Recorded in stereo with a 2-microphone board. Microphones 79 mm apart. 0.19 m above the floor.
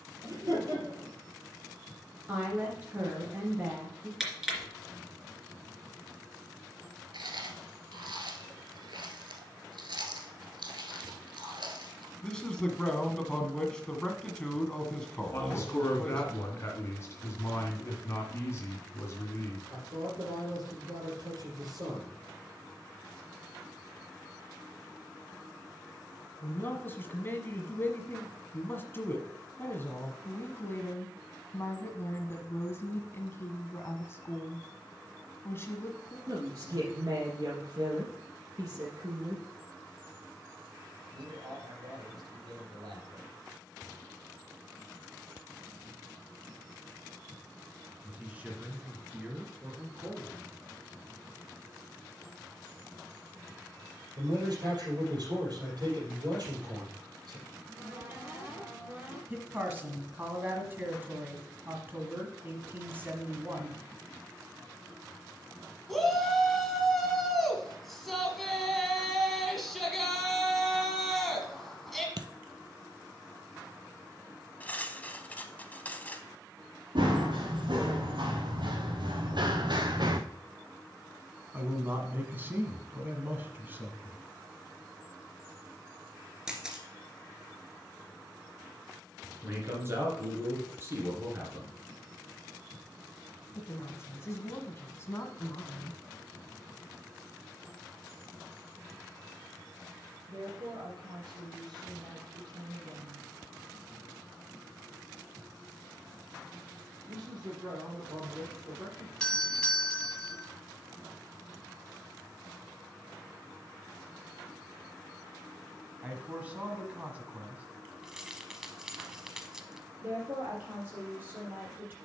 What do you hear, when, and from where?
0.2 s laughter: 50° right (ahead or behind), 4.5 m
2.3 s a woman speaking: 30° right (ahead or behind), 3 m
4.2 s crushing: 5° right (ahead or behind), 3 m
7.1 s chewing: 75° right (ahead or behind), 1.1 m
12.2 s a man speaking: 10° left (ahead or behind), 1.5 m
15.3 s a man speaking: 35° left (ahead or behind), 2 m
19.7 s a man speaking: 60° right (ahead or behind), 4 m
26.4 s a man speaking: 30° left (ahead or behind), 1.3 m
30.2 s a woman speaking: 35° left (ahead or behind), 1.3 m
36.3 s a woman speaking: 45° right (ahead or behind), 3 m
41.1 s a man speaking: 65° right (ahead or behind), 3.5 m
48.0 s a man speaking: 20° right (ahead or behind), 2.5 m
54.2 s a man speaking: 60° right (ahead or behind), 4.5 m
57.5 s a cupboard door: 35° right (ahead or behind), 4 m
59.3 s a woman speaking: 25° right (ahead or behind), 1.5 m
65.9 s a shout: centre (ahead or behind), 1.3 m
72.2 s a dropped coin: 70° right (ahead or behind), 0.5 m
74.6 s cutlery clinking: 20° left (ahead or behind), 0.7 m
77.0 s running footsteps: 80° right, 3 m; by 80.2 s 65° right (ahead or behind), 1.1 m
81.5 s a man speaking: 25° right (ahead or behind), 1.4 m
86.5 s a camera shutter: 10° right (ahead or behind), 1.7 m
89.4 s a man speaking: 30° right (ahead or behind), 3 m
93.5 s a woman speaking: 35° left (ahead or behind), 1.3 m
100.3 s a woman speaking: 65° right (ahead or behind), 2.5 m
107.1 s a man speaking: 65° right (ahead or behind), 2.5 m
109.2 s a doorbell: 15° left (ahead or behind), 1.8 m
116.0 s a man speaking: 20° right (ahead or behind), 1.2 m
118.0 s keys jangling: 5° right (ahead or behind), 0.9 m
120.0 s a woman speaking: 30° right (ahead or behind), 3.5 m